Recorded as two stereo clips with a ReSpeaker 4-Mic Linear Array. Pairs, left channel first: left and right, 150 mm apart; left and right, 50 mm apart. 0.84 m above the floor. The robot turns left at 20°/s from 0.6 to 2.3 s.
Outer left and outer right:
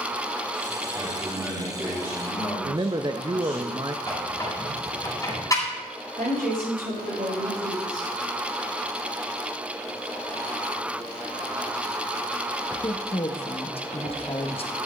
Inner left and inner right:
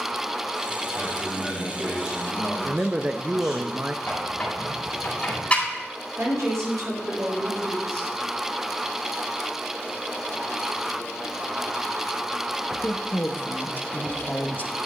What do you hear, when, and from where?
0.9 s a man speaking: 35° right (ahead or behind), 6 m; by 3.6 s 10° right (ahead or behind), 6 m
2.6 s a man speaking: 30° right (ahead or behind), 0.5 m
4.1 s a squeak: 20° left (ahead or behind), 3.5 m
6.2 s a woman speaking: 75° right (ahead or behind), 6 m
12.8 s a woman speaking: 40° left (ahead or behind), 1.1 m